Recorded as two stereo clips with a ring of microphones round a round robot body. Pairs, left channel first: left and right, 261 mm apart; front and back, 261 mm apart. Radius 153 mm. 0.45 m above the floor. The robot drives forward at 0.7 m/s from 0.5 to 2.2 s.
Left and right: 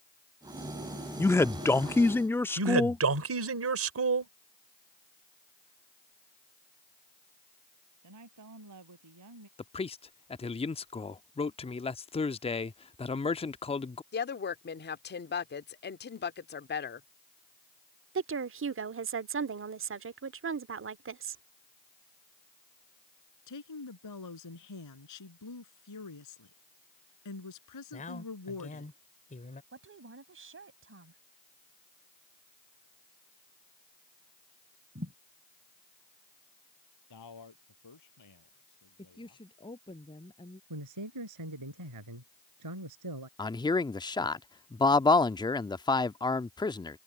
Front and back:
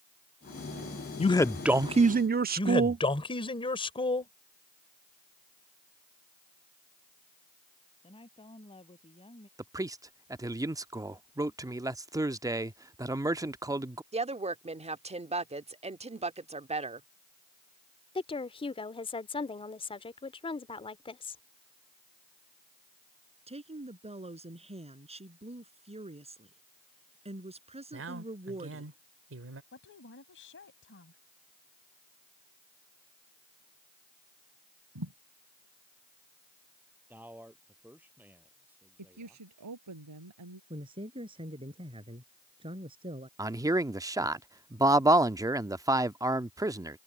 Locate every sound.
1.2 s a man speaking: 20° left; by 3.0 s 165° left
2.6 s a man speaking: 70° right
8.0 s a woman speaking: 75° right
9.6 s a man speaking: 120° left
14.1 s a woman speaking: 120° left
18.1 s a woman speaking: 65° right
23.5 s a woman speaking: 115° left
27.9 s a man speaking: 150° left
29.7 s a woman speaking: 50° right
35.0 s a thud: 150° right
37.1 s a man speaking: 95° left
39.0 s a woman speaking: 165° left
40.7 s a man speaking: 105° right
43.4 s a man speaking: 130° left